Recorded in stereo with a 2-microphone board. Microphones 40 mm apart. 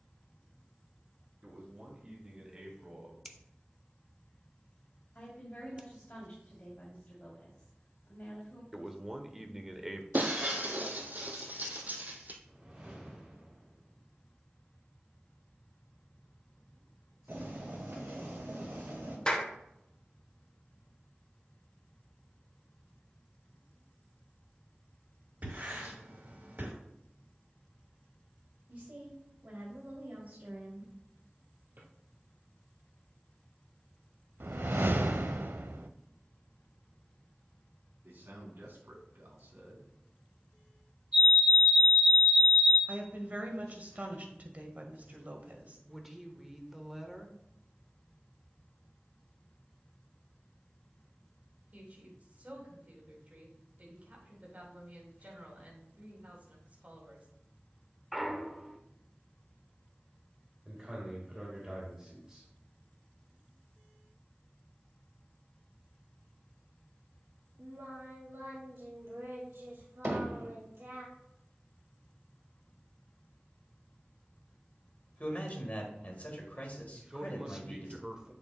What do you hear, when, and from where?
1.4 s a man speaking: 25° right (ahead or behind), 2.5 m; by 3.1 s 15° right (ahead or behind), 1.6 m
3.2 s a finger snap: 20° right (ahead or behind), 0.8 m
5.2 s a woman speaking: 35° left (ahead or behind), 2.5 m
8.7 s a man speaking: 10° right (ahead or behind), 0.8 m
10.1 s breaking glass: 50° right (ahead or behind), 1.1 m
12.4 s a whoosh: 30° right (ahead or behind), 3.5 m
17.3 s boiling: 75° right (ahead or behind), 3.5 m
19.3 s a clap: 25° left (ahead or behind), 0.9 m
25.4 s writing: 50° right (ahead or behind), 2.5 m
28.7 s a woman speaking: 50° right (ahead or behind), 2.0 m
31.8 s a drawer: 50° right (ahead or behind), 3 m
34.4 s a whoosh: 65° right (ahead or behind), 0.5 m
38.0 s a man speaking: 65° right (ahead or behind), 3 m
41.1 s a fire alarm: 35° right (ahead or behind), 2 m
42.9 s a woman speaking: 45° right (ahead or behind), 1.4 m
45.9 s a woman speaking: 10° right (ahead or behind), 1.0 m
51.7 s a woman speaking: 40° right (ahead or behind), 2.5 m
58.1 s a clunk: centre (ahead or behind), 0.8 m
60.6 s a man speaking: 20° right (ahead or behind), 1.8 m
67.6 s singing: 85° right, 4 m
70.0 s hammering: 60° right (ahead or behind), 1.4 m
75.2 s a man speaking: 40° left (ahead or behind), 1.8 m
76.9 s a man speaking: 15° right (ahead or behind), 1.0 m